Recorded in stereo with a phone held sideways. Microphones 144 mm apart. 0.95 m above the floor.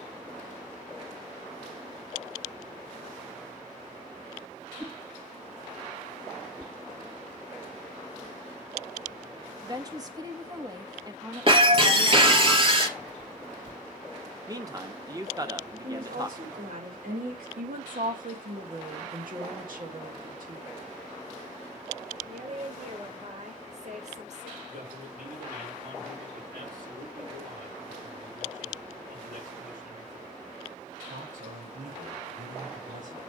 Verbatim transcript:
bench was fitted with a lathe, and on it was Meantime, the youth got up and began to talk. Also glad of any ex- he went softly through the room, enjoying the children of the two birds. Nearly a year went by, save some sleep. Government meeting man on whom it could absolutely rely on the children into expedition. Talks are an evil, even with the blessing.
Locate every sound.
4.8 s a whoosh: 5° left (ahead or behind), 1.0 m
9.6 s a woman speaking: 25° right (ahead or behind), 1.1 m
11.5 s breaking glass: 40° right (ahead or behind), 1.4 m
13.0 s writing: 50° right (ahead or behind), 2.5 m
14.5 s a man speaking: 25° right (ahead or behind), 1.1 m
15.8 s a woman speaking: 80° right, 4 m
17.6 s a woman speaking: 70° right (ahead or behind), 2 m
22.3 s a woman speaking: 50° right (ahead or behind), 2 m
24.7 s a man speaking: 80° right, 3.5 m
31.1 s a man speaking: 70° right (ahead or behind), 5.5 m